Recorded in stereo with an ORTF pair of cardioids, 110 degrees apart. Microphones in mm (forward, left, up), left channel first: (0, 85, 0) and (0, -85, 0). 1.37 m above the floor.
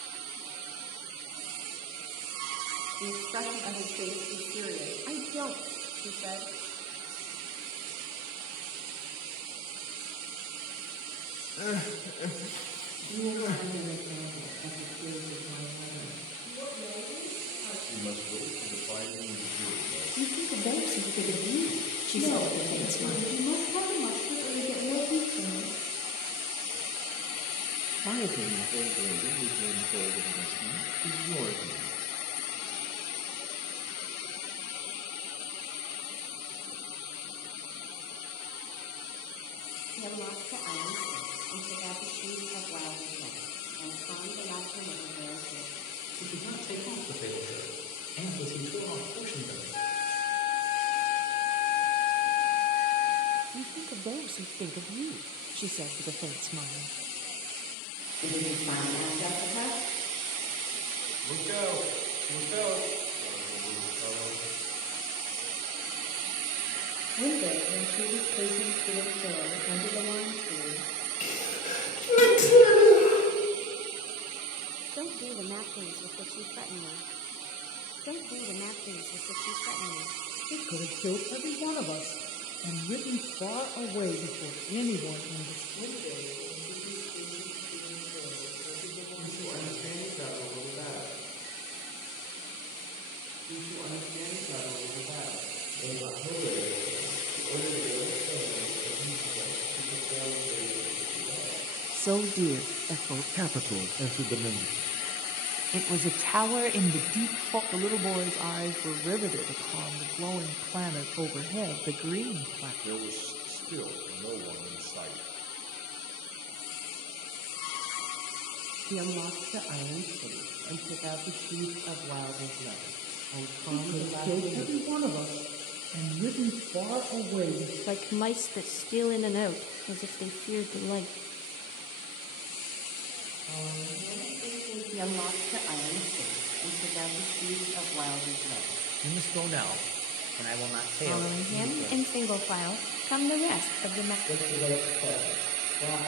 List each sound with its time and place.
3.0 s a woman speaking: 35° right, 3 m
5.1 s a woman speaking: 20° right, 2 m
11.6 s crying: 45° left, 1.4 m
13.1 s a woman speaking: 55° right, 3.5 m
16.4 s a woman speaking: 20° left, 7 m
17.9 s a man speaking: 25° left, 7 m
20.2 s a woman speaking: 70° left, 3 m
22.2 s a woman speaking: 40° left, 3 m
28.0 s a man speaking: 10° left, 1.5 m
40.0 s a woman speaking: 40° left, 3 m
46.2 s a man speaking: 50° left, 4 m
49.7 s a flute: 55° left, 1.3 m
53.5 s a woman speaking: 30° right, 0.7 m
58.2 s a woman speaking: 55° left, 3.5 m
61.2 s a man speaking: 70° right, 4.5 m
67.2 s a woman speaking: 5° left, 3 m
71.2 s a sneeze: 50° left, 7 m
75.0 s a woman speaking: 25° right, 0.9 m
78.0 s a woman speaking: 40° left, 0.8 m
80.5 s a woman speaking: 35° left, 1.1 m
85.8 s a woman speaking: 65° left, 3 m
89.2 s a woman speaking: 25° left, 5 m
93.5 s a woman speaking: 35° right, 4 m
95.8 s a man speaking: 45° right, 5 m
101.9 s a woman speaking: 15° right, 0.5 m
103.3 s a man speaking: 15° right, 0.6 m
105.7 s a man speaking: 10° right, 0.6 m
107.7 s a woman speaking: 15° right, 0.5 m
112.8 s a man speaking: 65° right, 1.2 m
118.9 s a woman speaking: 70° right, 1.1 m
123.7 s a woman speaking: 60° right, 1.6 m
127.9 s a woman speaking: 50° left, 0.6 m
133.5 s a woman speaking: 35° left, 5 m
134.9 s a woman speaking: 10° right, 2.5 m
139.0 s a man speaking: 60° right, 1.1 m
141.1 s a woman speaking: 45° left, 0.7 m
144.3 s a man speaking: 35° left, 5.5 m